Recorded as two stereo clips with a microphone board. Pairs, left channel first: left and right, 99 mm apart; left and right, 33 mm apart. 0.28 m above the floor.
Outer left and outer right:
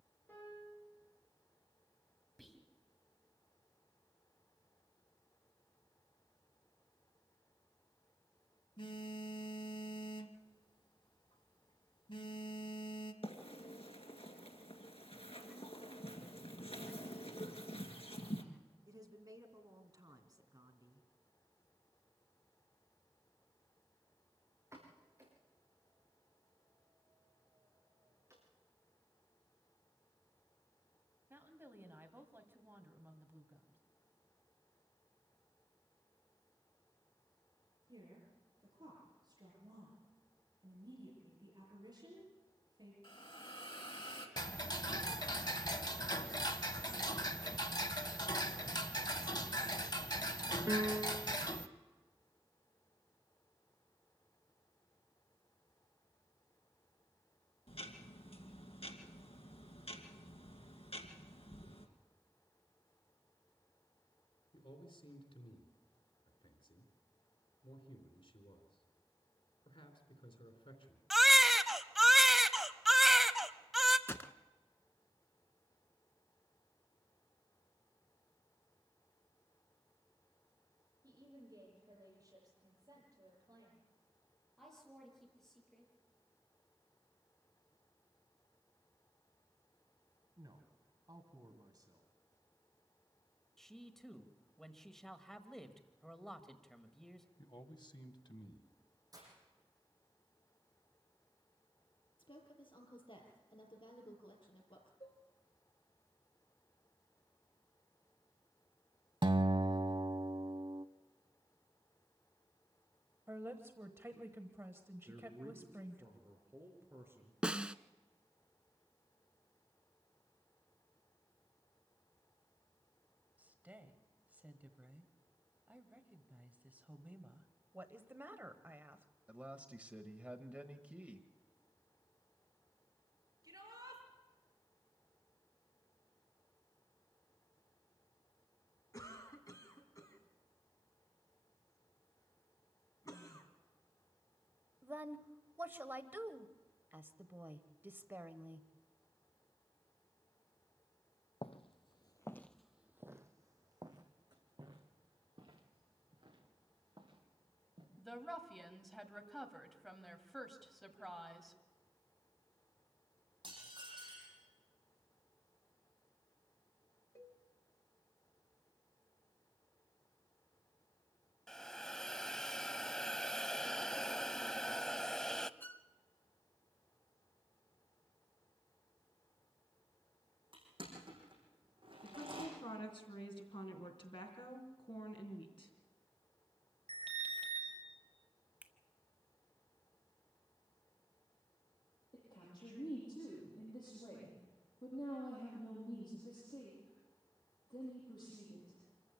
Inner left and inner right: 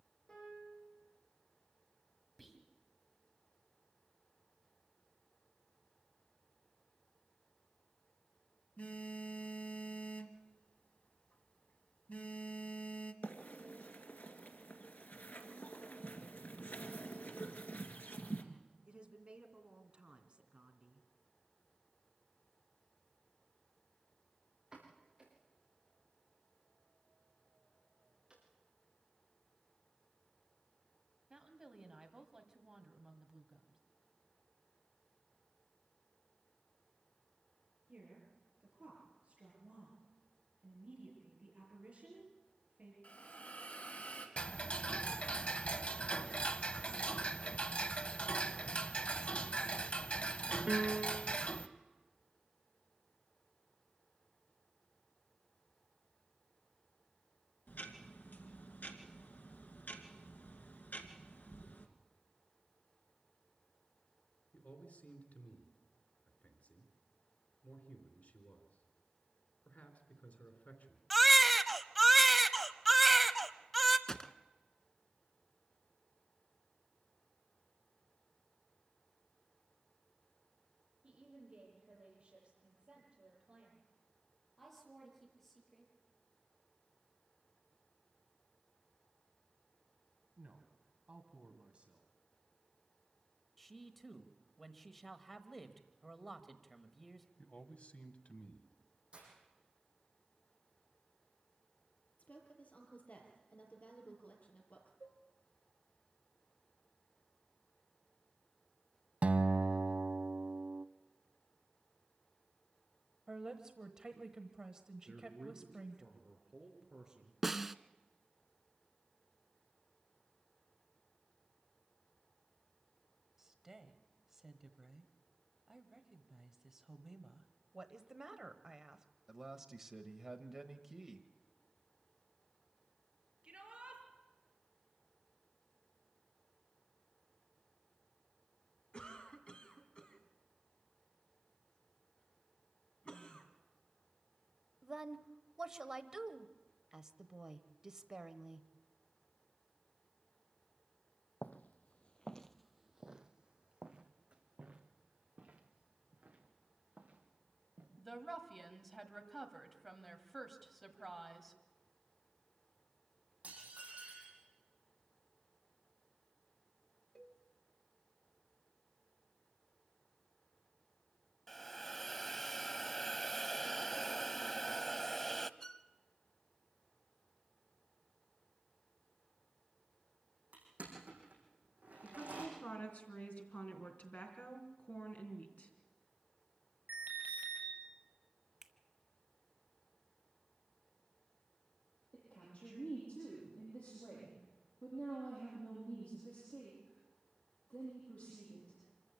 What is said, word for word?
B. It has been made up a long time, said Gandhi. Mountain Billy and I both like to wander among the blue gums. Here, the clock struck one, and immediately the apparition faded. He always seemed to me, I fancy, more human than she was. Perhaps because her affection... He even gave her ladyship's consent to her plan. I swore to keep the secret. No, I'll pour myself. She too, when she shall have lived her allotted term of years. He always seemed to me. Spoke of his uncle's death and of the valuable collection of books. Her lips were tightly compressed and she There's kept whispering to her whole person. Stay, said Debray. I recognize this Homema. What is the matter? I asked. At last he said he hadn't any key. Get off! Then what shall I do? Asked the boy despairingly. The ruffians had recovered from their first surprise. The principal products raised upon it were tobacco, corn, and wheat. Me too, in this way, but now I have no means of escape. Then he proceeded.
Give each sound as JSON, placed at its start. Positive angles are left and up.
{"t": 0.3, "sound": "a piano", "side_deg": 20, "distance_m": 9.0}
{"t": 2.4, "sound": "whispering", "side_deg": 0, "distance_m": 2.0}
{"t": 8.8, "sound": "a phone buzzing", "side_deg": 60, "distance_m": 1.2}
{"t": 13.2, "sound": "a bird", "side_deg": 80, "distance_m": 2.0}
{"t": 18.9, "sound": "a woman speaking", "side_deg": -40, "distance_m": 2.5}
{"t": 24.7, "sound": "a pop", "side_deg": -25, "distance_m": 6.5}
{"t": 31.3, "sound": "a woman speaking", "side_deg": -25, "distance_m": 2.0}
{"t": 37.9, "sound": "a woman speaking", "side_deg": -45, "distance_m": 7.0}
{"t": 43.0, "sound": "a hiss", "side_deg": 60, "distance_m": 2.5}
{"t": 44.4, "sound": "ticking", "side_deg": 45, "distance_m": 0.8}
{"t": 50.7, "sound": "a piano", "side_deg": -35, "distance_m": 0.6}
{"t": 57.7, "sound": "ticking", "side_deg": 75, "distance_m": 1.9}
{"t": 64.5, "sound": "a man speaking", "side_deg": 65, "distance_m": 3.0}
{"t": 71.1, "sound": "a baby crying", "side_deg": 0, "distance_m": 0.7}
{"t": 74.1, "sound": "a gunshot", "side_deg": 25, "distance_m": 0.6}
{"t": 81.0, "sound": "a woman speaking", "side_deg": -35, "distance_m": 9.5}
{"t": 84.6, "sound": "a woman speaking", "side_deg": 5, "distance_m": 6.5}
{"t": 90.4, "sound": "a man speaking", "side_deg": -40, "distance_m": 2.0}
{"t": 93.6, "sound": "a man speaking", "side_deg": 5, "distance_m": 1.3}
{"t": 97.4, "sound": "a man speaking", "side_deg": 50, "distance_m": 1.4}
{"t": 99.1, "sound": "breaking glass", "side_deg": -35, "distance_m": 8.0}
{"t": 102.2, "sound": "a woman speaking", "side_deg": 55, "distance_m": 6.0}
{"t": 105.0, "sound": "dishes clattering", "side_deg": 70, "distance_m": 2.5}
{"t": 109.2, "sound": "a guitar", "side_deg": -55, "distance_m": 0.6}
{"t": 113.3, "sound": "a woman speaking", "side_deg": -25, "distance_m": 1.2}
{"t": 115.1, "sound": "a man speaking", "side_deg": -25, "distance_m": 4.0}
{"t": 117.4, "sound": "a snare drum", "side_deg": -10, "distance_m": 0.5}
{"t": 123.4, "sound": "a woman speaking", "side_deg": -15, "distance_m": 1.3}
{"t": 127.7, "sound": "a woman speaking", "side_deg": -20, "distance_m": 1.1}
{"t": 129.3, "sound": "a man speaking", "side_deg": -15, "distance_m": 1.1}
{"t": 133.4, "sound": "a shout", "side_deg": -40, "distance_m": 5.0}
{"t": 138.9, "sound": "a cough", "side_deg": 35, "distance_m": 2.5}
{"t": 144.8, "sound": "a woman speaking", "side_deg": -20, "distance_m": 0.9}
{"t": 151.4, "sound": "footsteps", "side_deg": 75, "distance_m": 0.8}
{"t": 158.0, "sound": "a woman speaking", "side_deg": 0, "distance_m": 1.7}
{"t": 163.4, "sound": "dishes clattering", "side_deg": -55, "distance_m": 7.0}
{"t": 167.2, "sound": "a cowbell", "side_deg": 30, "distance_m": 0.9}
{"t": 171.5, "sound": "a hiss", "side_deg": 5, "distance_m": 0.5}
{"t": 175.6, "sound": "a violin", "side_deg": 20, "distance_m": 0.7}
{"t": 180.5, "sound": "crushing", "side_deg": -60, "distance_m": 6.0}
{"t": 182.0, "sound": "a woman speaking", "side_deg": 60, "distance_m": 3.0}
{"t": 186.9, "sound": "an alarm", "side_deg": -80, "distance_m": 7.5}
{"t": 188.6, "sound": "a finger snap", "side_deg": -15, "distance_m": 1.0}
{"t": 192.1, "sound": "a woman speaking", "side_deg": 45, "distance_m": 8.5}